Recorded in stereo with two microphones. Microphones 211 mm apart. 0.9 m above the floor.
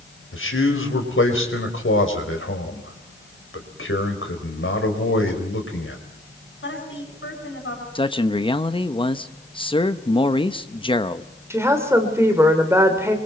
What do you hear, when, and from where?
0.3 s a man speaking: 75° left (ahead or behind), 4.5 m
6.6 s a woman speaking: 65° left (ahead or behind), 8.5 m
8.0 s a man speaking: 25° left (ahead or behind), 1.1 m
11.5 s a woman speaking: 15° right (ahead or behind), 3 m